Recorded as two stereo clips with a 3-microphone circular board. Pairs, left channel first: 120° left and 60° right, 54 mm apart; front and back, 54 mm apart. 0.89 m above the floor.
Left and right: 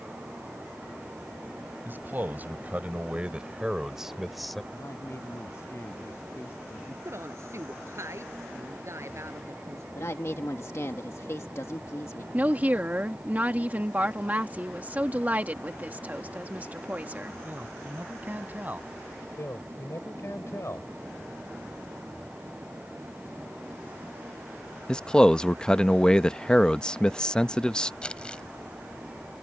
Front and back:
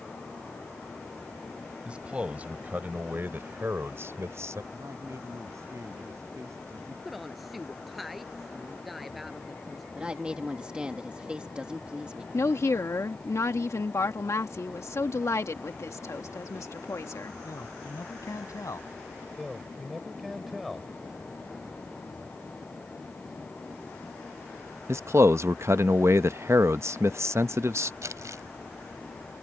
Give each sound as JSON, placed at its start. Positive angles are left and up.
{"t": 1.9, "sound": "a man speaking", "azimuth_deg": -110}
{"t": 4.7, "sound": "a woman speaking", "azimuth_deg": 155}
{"t": 7.0, "sound": "a woman speaking", "azimuth_deg": -90}
{"t": 9.9, "sound": "a woman speaking", "azimuth_deg": 110}
{"t": 12.3, "sound": "a woman speaking", "azimuth_deg": -5}
{"t": 17.4, "sound": "a man speaking", "azimuth_deg": 0}
{"t": 19.4, "sound": "a man speaking", "azimuth_deg": 90}
{"t": 24.9, "sound": "a man speaking", "azimuth_deg": -170}
{"t": 28.0, "sound": "crumpling", "azimuth_deg": -170}